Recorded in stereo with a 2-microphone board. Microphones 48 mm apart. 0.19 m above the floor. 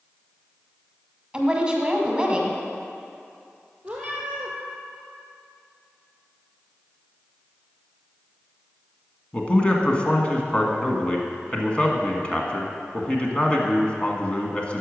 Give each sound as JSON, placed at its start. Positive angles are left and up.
{"t": 1.3, "sound": "a woman speaking", "side_deg": -20, "distance_m": 1.4}
{"t": 3.8, "sound": "a cat meowing", "side_deg": -15, "distance_m": 2.0}
{"t": 9.3, "sound": "a man speaking", "side_deg": 25, "distance_m": 1.3}